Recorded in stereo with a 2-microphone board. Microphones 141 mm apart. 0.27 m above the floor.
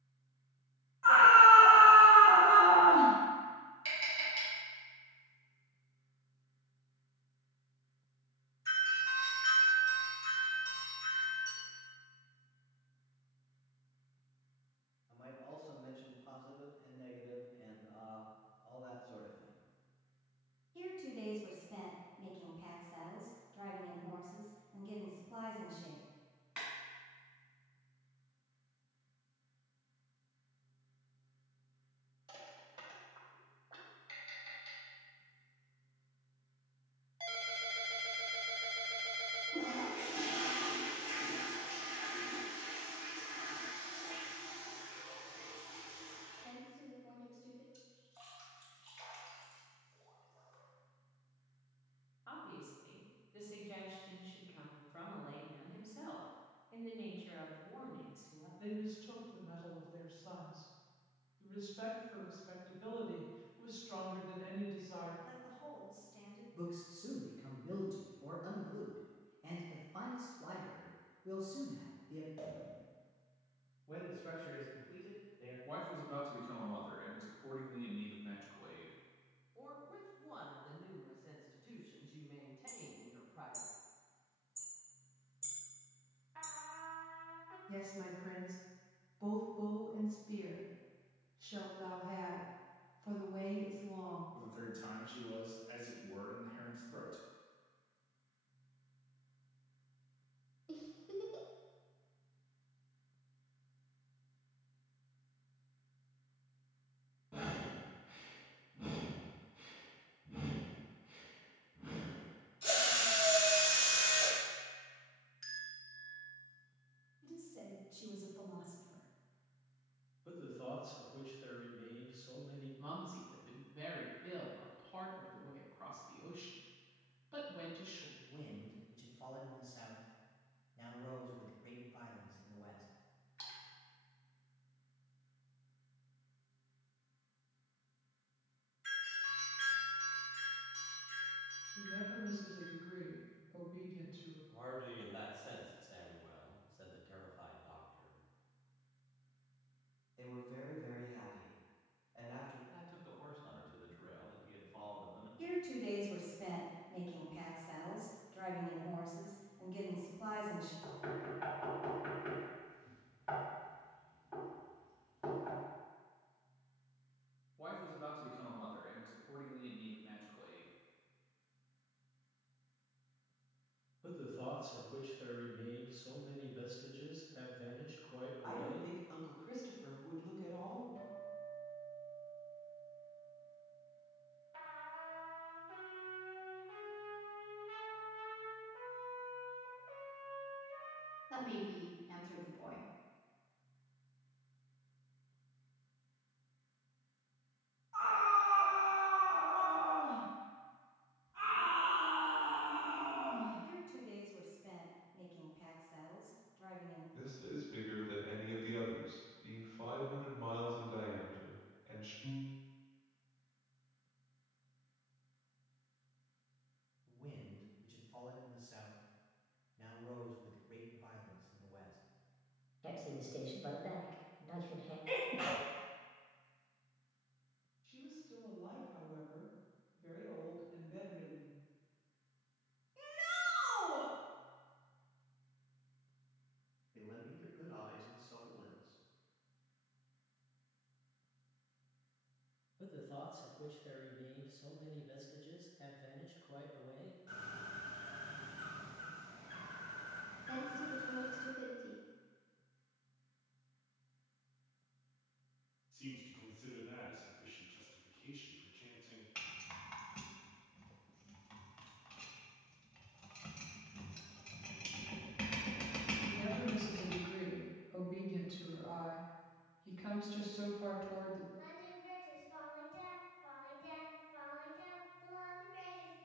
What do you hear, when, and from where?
1.0 s a scream: 20° right (ahead or behind), 1.2 m
3.9 s tapping: 45° left (ahead or behind), 1.3 m
8.7 s a doorbell: 25° left (ahead or behind), 2.0 m
11.5 s a bell: 30° left (ahead or behind), 1.2 m
15.1 s a man speaking: 25° left (ahead or behind), 1.1 m
20.7 s a woman speaking: 25° right (ahead or behind), 1.7 m
26.6 s a clap: 5° right (ahead or behind), 1.9 m
32.3 s crushing: 35° right (ahead or behind), 1.2 m
34.1 s tapping: 40° left (ahead or behind), 1.1 m
37.2 s a ringtone: 35° right (ahead or behind), 0.5 m
39.5 s a toilet flushing: 15° right (ahead or behind), 1.0 m
46.4 s a woman speaking: 20° right (ahead or behind), 1.3 m
47.7 s a splash: 5° right (ahead or behind), 1.7 m
52.3 s a woman speaking: 20° left (ahead or behind), 1.1 m
58.6 s a woman speaking: 30° left (ahead or behind), 1.6 m
65.2 s a woman speaking: 35° left (ahead or behind), 1.7 m
66.5 s a man speaking: 25° right (ahead or behind), 1.0 m
72.4 s a pop: 30° left (ahead or behind), 0.9 m
73.9 s a man speaking: 35° left (ahead or behind), 1.5 m
75.7 s a man speaking: 20° right (ahead or behind), 1.1 m
79.5 s a woman speaking: 15° right (ahead or behind), 1.5 m
82.7 s hammering: 25° left (ahead or behind), 0.8 m
86.3 s a trumpet: 10° right (ahead or behind), 0.8 m
87.7 s a woman speaking: 30° right (ahead or behind), 1.1 m
94.3 s a man speaking: 40° right (ahead or behind), 1.1 m
100.7 s a giggle: 5° left (ahead or behind), 0.7 m
107.3 s breathing: 10° right (ahead or behind), 0.5 m
112.6 s a drill: 45° left (ahead or behind), 1.5 m
115.4 s a bell: centre (ahead or behind), 0.8 m
117.2 s a woman speaking: 10° right (ahead or behind), 1.3 m
120.2 s a man speaking: 5° right (ahead or behind), 1.2 m
122.8 s a woman speaking: 15° right (ahead or behind), 1.5 m
128.2 s a man speaking: 25° left (ahead or behind), 1.0 m
133.4 s a splash: 20° left (ahead or behind), 0.9 m
138.8 s a doorbell: 5° right (ahead or behind), 1.9 m
141.8 s a woman speaking: 35° right (ahead or behind), 1.3 m
144.5 s a man speaking: 20° left (ahead or behind), 1.2 m
150.2 s a man speaking: 30° right (ahead or behind), 1.7 m
152.7 s a man speaking: 10° right (ahead or behind), 1.5 m
155.4 s a woman speaking: 5° right (ahead or behind), 1.6 m
160.8 s knocking: 10° right (ahead or behind), 1.0 m
167.6 s a man speaking: 15° left (ahead or behind), 1.0 m
174.0 s a man speaking: 10° right (ahead or behind), 1.2 m
178.4 s a woman speaking: 25° left (ahead or behind), 1.0 m
180.9 s a guitar: 75° left (ahead or behind), 1.1 m
184.5 s a trumpet: 40° right (ahead or behind), 0.7 m
191.3 s a woman speaking: 25° left (ahead or behind), 1.0 m
197.9 s a scream: 25° right (ahead or behind), 1.8 m
203.6 s a woman speaking: 15° left (ahead or behind), 1.4 m
207.1 s a man speaking: 30° right (ahead or behind), 1.6 m
212.2 s a piano: 5° left (ahead or behind), 1.4 m
217.1 s a man speaking: 10° right (ahead or behind), 1.3 m
222.8 s a woman speaking: 5° left (ahead or behind), 1.0 m
225.1 s a sneeze: 5° right (ahead or behind), 0.9 m
227.8 s a woman speaking: 20° left (ahead or behind), 1.6 m
233.0 s a shout: 10° right (ahead or behind), 1.5 m
236.9 s a man speaking: 5° left (ahead or behind), 1.3 m
242.8 s a man speaking: 45° left (ahead or behind), 1.3 m
247.3 s a bird: 30° right (ahead or behind), 1.0 m
250.5 s a woman speaking: 25° left (ahead or behind), 1.9 m
255.9 s a man speaking: 10° left (ahead or behind), 1.9 m
259.4 s a rattle: 5° left (ahead or behind), 0.6 m
266.2 s a woman speaking: 5° right (ahead or behind), 1.6 m
271.5 s singing: 45° left (ahead or behind), 1.9 m